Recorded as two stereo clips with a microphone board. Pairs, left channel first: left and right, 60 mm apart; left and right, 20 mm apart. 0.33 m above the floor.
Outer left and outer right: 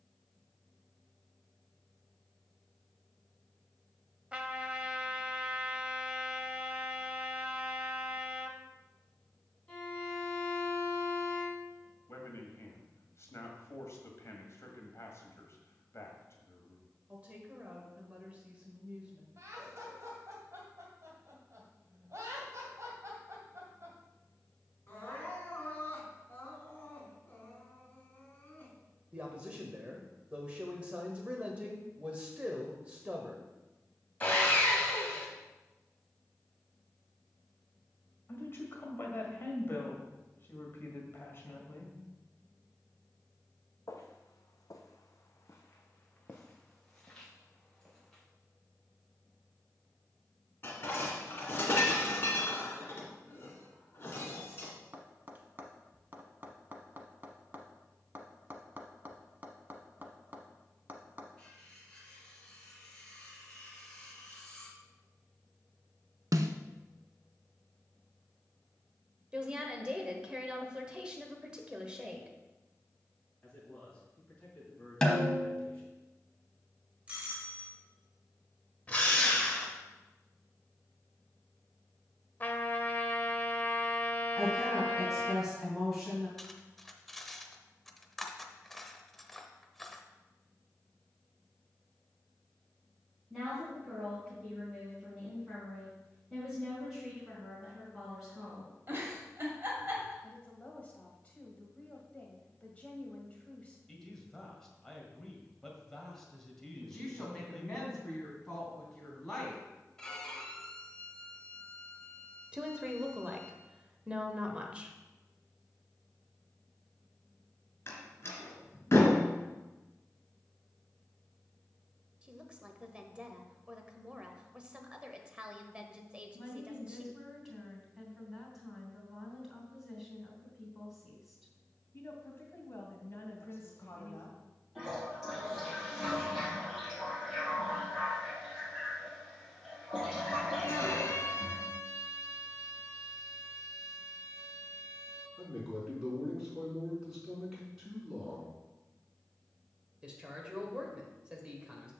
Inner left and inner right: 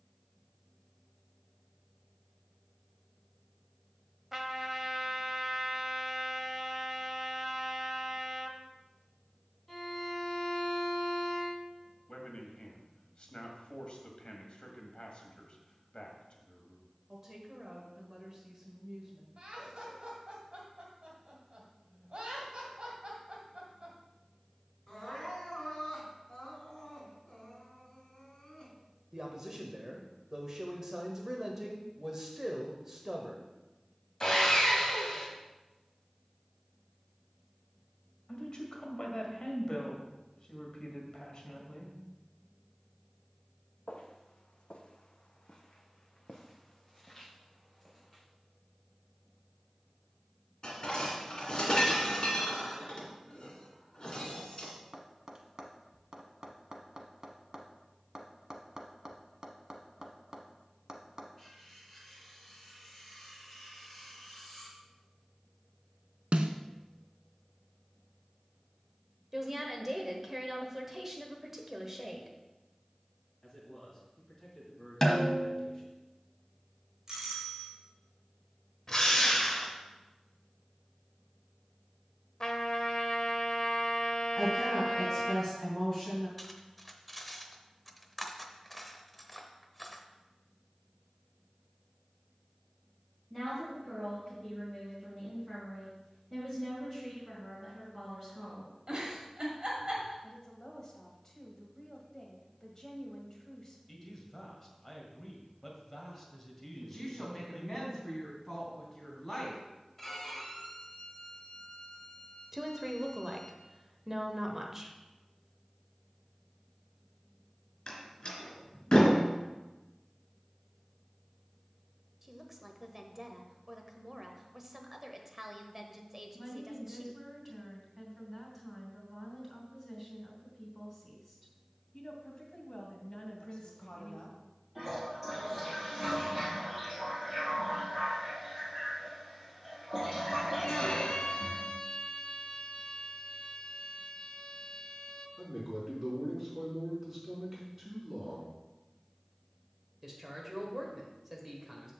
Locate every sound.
4.3 s a trumpet: 20° right (ahead or behind), 0.7 m
9.7 s a violin: 25° left (ahead or behind), 3 m
12.1 s a man speaking: 50° left (ahead or behind), 1.6 m
17.1 s a woman speaking: 25° right (ahead or behind), 1.5 m
19.4 s laughter: 50° right (ahead or behind), 2 m
24.9 s crying: 30° left (ahead or behind), 3 m
29.1 s a man speaking: 20° right (ahead or behind), 0.9 m
34.2 s sawing: 25° left (ahead or behind), 2.5 m
38.3 s a woman speaking: 40° left (ahead or behind), 1.9 m
43.9 s footsteps: 55° left (ahead or behind), 1.4 m; by 48.2 s 5° left (ahead or behind), 3 m
50.6 s dishes clattering: 40° left (ahead or behind), 2 m
54.9 s tapping: 35° right (ahead or behind), 1.0 m
61.4 s cutlery clinking: 15° left (ahead or behind), 3.5 m
66.3 s a snare drum: 80° right, 0.7 m
69.3 s a woman speaking: 15° right (ahead or behind), 1.2 m
73.4 s a man speaking: 25° left (ahead or behind), 2.5 m
75.0 s a snare drum: 10° left (ahead or behind), 1.3 m
77.1 s a doorbell: 20° right (ahead or behind), 1.7 m
78.9 s a drill: 25° left (ahead or behind), 1.6 m
82.4 s a trumpet: 30° left (ahead or behind), 0.8 m
84.3 s a woman speaking: centre (ahead or behind), 2.5 m
86.4 s cutlery clinking: 5° left (ahead or behind), 0.7 m
93.3 s a woman speaking: 5° right (ahead or behind), 3 m
98.9 s a giggle: 35° right (ahead or behind), 2.0 m
100.2 s a woman speaking: 25° left (ahead or behind), 1.9 m
103.9 s a man speaking: 5° left (ahead or behind), 1.9 m
106.8 s a woman speaking: 10° left (ahead or behind), 2 m
110.0 s a violin: 15° left (ahead or behind), 1.2 m
112.5 s a woman speaking: 20° right (ahead or behind), 0.9 m
117.9 s a door slam: 45° left (ahead or behind), 2.5 m
122.2 s a woman speaking: 20° right (ahead or behind), 1.0 m
126.3 s a woman speaking: 5° right (ahead or behind), 3 m
131.9 s a woman speaking: 45° left (ahead or behind), 1.7 m
133.3 s a woman speaking: 45° left (ahead or behind), 1.8 m
134.8 s a toilet flushing: 5° right (ahead or behind), 4 m
140.6 s a violin: 55° left (ahead or behind), 0.7 m
145.4 s a man speaking: 5° right (ahead or behind), 4.5 m
150.0 s a man speaking: 15° right (ahead or behind), 1.5 m